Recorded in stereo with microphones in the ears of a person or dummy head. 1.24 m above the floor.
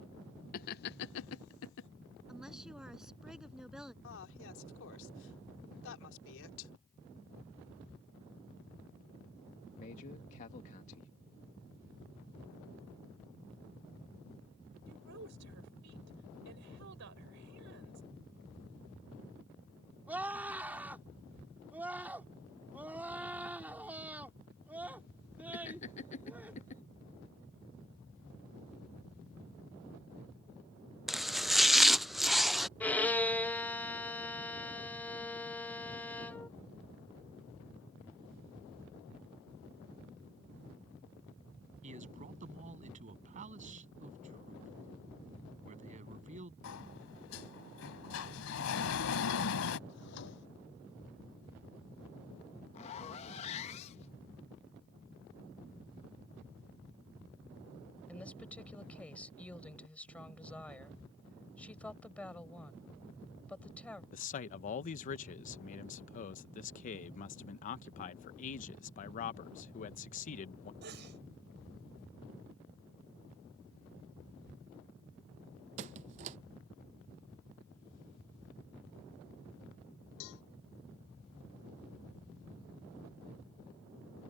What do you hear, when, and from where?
0.5 s laughter: 50° left (ahead or behind); by 1.9 s 60° left (ahead or behind)
2.3 s a woman speaking: 5° right (ahead or behind)
4.0 s a woman speaking: 75° left (ahead or behind)
9.8 s a man speaking: 45° left (ahead or behind)
14.9 s a woman speaking: 65° right (ahead or behind)
20.1 s a scream: 10° right (ahead or behind)
25.5 s laughter: 40° left (ahead or behind)
31.1 s chopping: centre (ahead or behind)
32.8 s a violin: 10° left (ahead or behind)
41.8 s a man speaking: 40° right (ahead or behind)
46.6 s a sliding door: 75° left (ahead or behind)
49.9 s a drawer: 65° left (ahead or behind)
52.7 s a zipper: 35° left (ahead or behind)
58.1 s a woman speaking: 10° left (ahead or behind)
64.1 s a man speaking: 45° left (ahead or behind)
70.8 s a sneeze: 55° right (ahead or behind)
75.8 s a squeak: 40° right (ahead or behind)
80.2 s a cowbell: 75° left (ahead or behind)